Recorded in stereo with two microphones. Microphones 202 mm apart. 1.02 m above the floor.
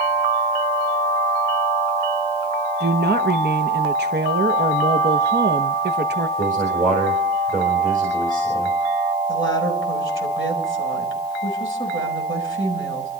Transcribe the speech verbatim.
Do not remain in a trailer or mobile home if a tornado goes like water, though invisibly slow. The latter approached her bedside, which was surrounded by females.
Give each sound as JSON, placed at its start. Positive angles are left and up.
{"t": 2.8, "sound": "a woman speaking", "side_deg": -55, "distance_m": 1.0}
{"t": 6.4, "sound": "a man speaking", "side_deg": -40, "distance_m": 4.0}
{"t": 9.3, "sound": "a woman speaking", "side_deg": -75, "distance_m": 4.5}